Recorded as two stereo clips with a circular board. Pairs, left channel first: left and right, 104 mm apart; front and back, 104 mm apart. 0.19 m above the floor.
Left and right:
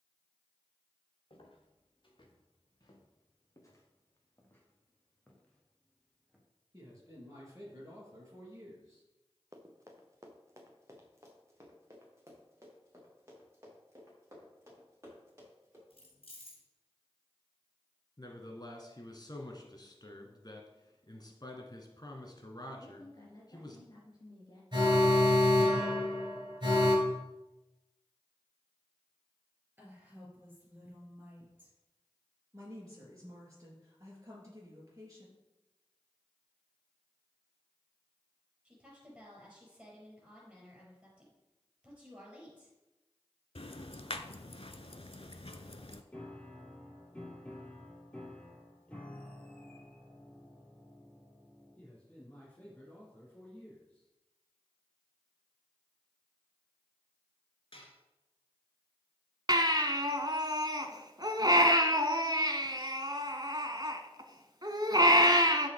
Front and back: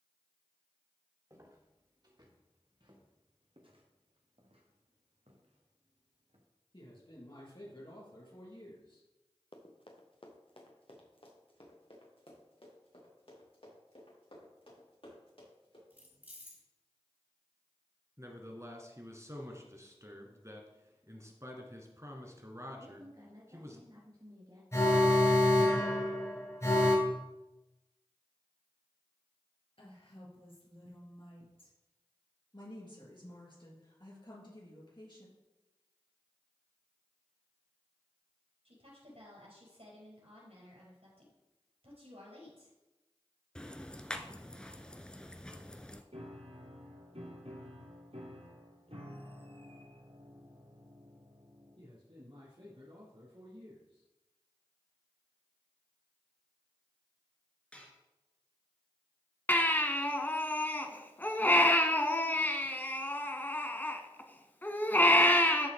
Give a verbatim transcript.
He has been my favorite author for years. Nevertheless, he was so much disturbed that, in spite of his promise to Roger, he was... A helpless little mite. My name, sir, is Marston. I have come to give you a patient. She touched a bell as she said in an odd manner of reflecting, "But you are late." He has been my favorite author for years.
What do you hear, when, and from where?
1.3 s footsteps: 125° left, 3 m; by 6.5 s straight behind, 3 m
6.7 s a man speaking: 35° right, 4.5 m
9.5 s running footsteps: 30° right, 1.7 m; by 15.8 s 25° right, 7.5 m
15.9 s keys jangling: 110° left, 2.5 m
18.2 s a man speaking: 125° left, 1.8 m
22.8 s a woman speaking: 135° left, 3.5 m
24.7 s an alarm: 55° right, 4 m
29.8 s a woman speaking: 20° right, 3.5 m
32.5 s a woman speaking: 35° right, 4.5 m
38.6 s a woman speaking: 170° right, 5 m
43.5 s ticking: 80° left, 0.7 m
46.1 s a piano: 170° left, 1.7 m
51.8 s a man speaking: 165° left, 3 m
57.7 s dishes clattering: 80° left, 1.8 m
59.5 s a baby crying: 65° right, 0.9 m